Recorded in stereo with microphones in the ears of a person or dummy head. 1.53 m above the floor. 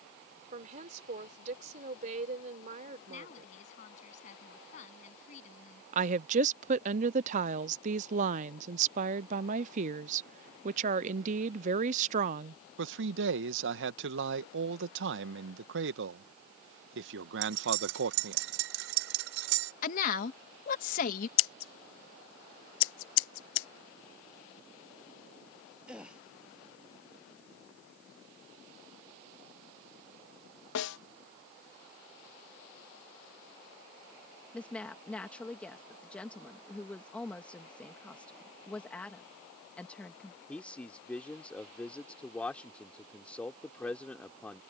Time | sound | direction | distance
0.5 | a woman speaking | 40° right (ahead or behind) | ?
3.1 | a woman speaking | 40° left (ahead or behind) | ?
5.9 | a woman speaking | 40° right (ahead or behind) | ?
12.8 | a man speaking | 70° right (ahead or behind) | ?
17.4 | cutlery clinking | 75° right (ahead or behind) | ?
19.8 | a woman speaking | 50° left (ahead or behind) | ?
21.4 | scissors | 70° left (ahead or behind) | ?
25.9 | a gasp | 5° right (ahead or behind) | ?
30.8 | a snare drum | 80° left | ?
34.5 | a woman speaking | 5° left (ahead or behind) | ?
40.5 | a man speaking | 5° left (ahead or behind) | ?